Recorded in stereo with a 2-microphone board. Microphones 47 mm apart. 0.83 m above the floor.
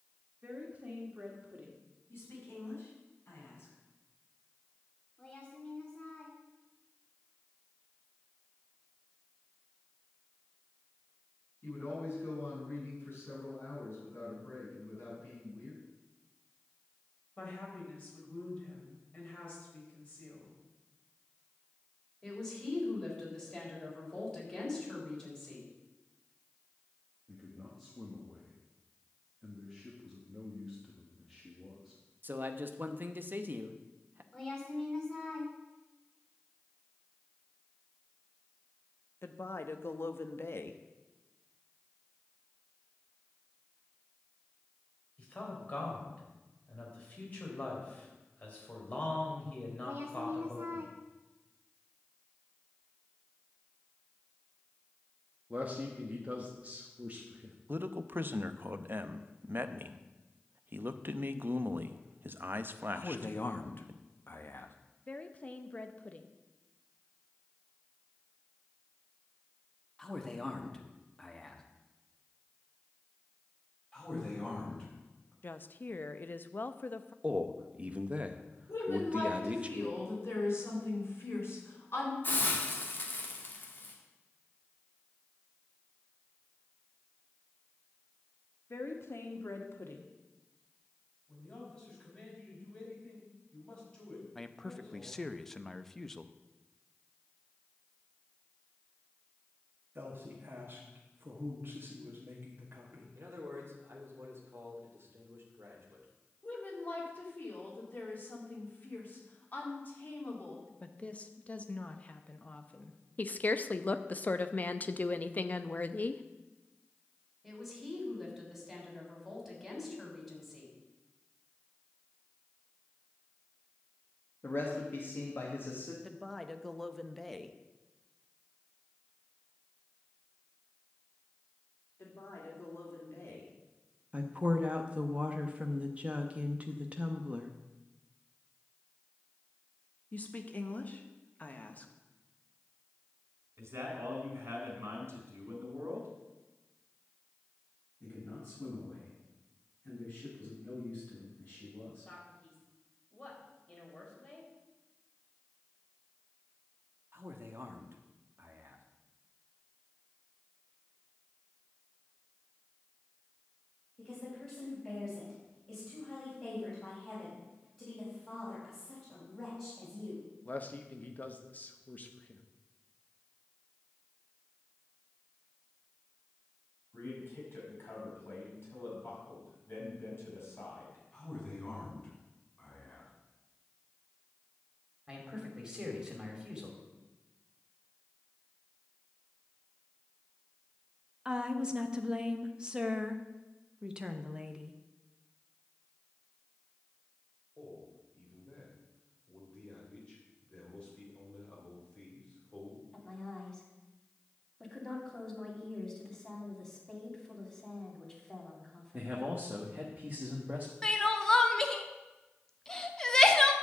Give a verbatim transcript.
Very plain bread pudding. You speak English? I ask. おやすみなさい. He would always go on reading for several hours without a break and without being weary. My happiness would wound him and has to be concealed. It was he who lifted the standard of revolt against her regency. They could not swim away, and their ship was of no use to them as she was. So I've just one thing to say to you. おやすみなさい. Goodbye to Golovin Bay. He thought of God and of the future life, as for long he had not thought of opening. Last evening he does this. Worse for him. A political prisoner called M met me. He looked at me gloomily. His eyes flashed. How are they armed? I asked. Very plain bread pudding. How are they armed? I asked. How are they armed? Just here, it is well for the... Or, even there, would the adage... feel that there is something fierce, un... Very plain bread pudding. When the officers command you to do anything, you must do it. I am perfectly serious in my refusal. Elsie asked for whom Sissy was making the copy. In other words, I was what is called a distinguished graduate. Women like to feel that there is something fierce, untamable. But this does not happen often. He scarcely looked the sort of man to do anything unworthy. It was he who lifted the standard of revolt against her regency. The rest would be seen by his assistant. Goodbye to Golovin Bay. Goodbye to Golovin Bay. I poured out the water from the jug into the tumbler. You speak English? I asked. Is that all you have in mind to do in the world? They could not swim away, and their ship was of no use to them as she was. Socrates. What? In a worse way? How are they armed? I asked. Because the person who bears it is too highly favored by heaven to be the father of such a wretch as you. Last evening he does this. Worse for him. Reed kicked at the cover plate until it buckled, then bent it aside. How are they armed? I asked. I am perfectly serious in my refusal. I was not to blame, sir, returned the lady. Or, even then, would the adage, there must be only of all thieves, hold? At my eyes, but could not close my ears to the sound of the spade full of sand which fell uncomfortably. They have also headpieces and breastplates. They don't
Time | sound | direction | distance
0.4 | a woman speaking | 30° right (ahead or behind) | 2 m
2.1 | a woman speaking | 60° left (ahead or behind) | 5.5 m
5.2 | a woman speaking | 25° left (ahead or behind) | 1.9 m
11.6 | a man speaking | 60° left (ahead or behind) | 6 m
17.4 | a woman speaking | 35° left (ahead or behind) | 4.5 m
22.2 | a woman speaking | 20° left (ahead or behind) | 4 m
27.3 | a man speaking | centre (ahead or behind) | 1.3 m
32.2 | a man speaking | 45° right (ahead or behind) | 0.9 m
34.3 | a woman speaking | 15° left (ahead or behind) | 3 m
39.2 | a woman speaking | 65° left (ahead or behind) | 0.8 m
45.2 | a man speaking | 35° left (ahead or behind) | 3.5 m
49.8 | a woman speaking | 65° right (ahead or behind) | 0.8 m
55.5 | a man speaking | 30° right (ahead or behind) | 1.1 m
57.7 | a man speaking | 50° right (ahead or behind) | 0.6 m
62.9 | a man speaking | 55° left (ahead or behind) | 0.9 m
65.1 | a woman speaking | 35° left (ahead or behind) | 0.8 m
70.0 | a man speaking | 10° left (ahead or behind) | 1.3 m
73.9 | a man speaking | 30° left (ahead or behind) | 4.5 m
75.4 | a woman speaking | 50° left (ahead or behind) | 0.5 m
77.2 | a man speaking | 30° right (ahead or behind) | 0.8 m
78.7 | a woman speaking | 70° left (ahead or behind) | 4.5 m
82.2 | a hiss | 45° left (ahead or behind) | 1.8 m
88.7 | a woman speaking | 65° left (ahead or behind) | 1.3 m
91.3 | a man speaking | 25° left (ahead or behind) | 5 m
94.3 | a man speaking | 5° left (ahead or behind) | 0.6 m
100.0 | a man speaking | 55° right (ahead or behind) | 1.6 m
103.2 | a man speaking | 65° right (ahead or behind) | 2.5 m
106.4 | a woman speaking | 45° left (ahead or behind) | 3 m
110.8 | a woman speaking | 30° left (ahead or behind) | 0.9 m
113.2 | a woman speaking | 40° left (ahead or behind) | 0.6 m
117.4 | a woman speaking | centre (ahead or behind) | 3.5 m
124.4 | a man speaking | 55° left (ahead or behind) | 1.6 m
126.0 | a woman speaking | 5° left (ahead or behind) | 0.7 m
132.0 | a woman speaking | 70° left (ahead or behind) | 2.5 m
134.1 | a woman speaking | 35° right (ahead or behind) | 0.7 m
140.1 | a woman speaking | 35° left (ahead or behind) | 1.1 m
143.6 | a man speaking | 75° right (ahead or behind) | 3 m
148.0 | a man speaking | 45° left (ahead or behind) | 6 m
152.1 | a man speaking | 30° left (ahead or behind) | 4 m
157.1 | a man speaking | 65° right (ahead or behind) | 1.3 m
164.0 | a woman speaking | 25° left (ahead or behind) | 4.5 m
170.4 | a man speaking | 40° left (ahead or behind) | 1.1 m
176.9 | a man speaking | 60° left (ahead or behind) | 5.5 m
181.1 | a man speaking | 25° left (ahead or behind) | 6 m
185.1 | a man speaking | 15° right (ahead or behind) | 2.5 m
191.2 | a woman speaking | 20° right (ahead or behind) | 0.9 m
197.6 | a man speaking | 25° left (ahead or behind) | 3 m
202.9 | a woman speaking | 10° left (ahead or behind) | 2.5 m
208.9 | a man speaking | 40° right (ahead or behind) | 1.3 m
210.8 | crying | 15° left (ahead or behind) | 0.8 m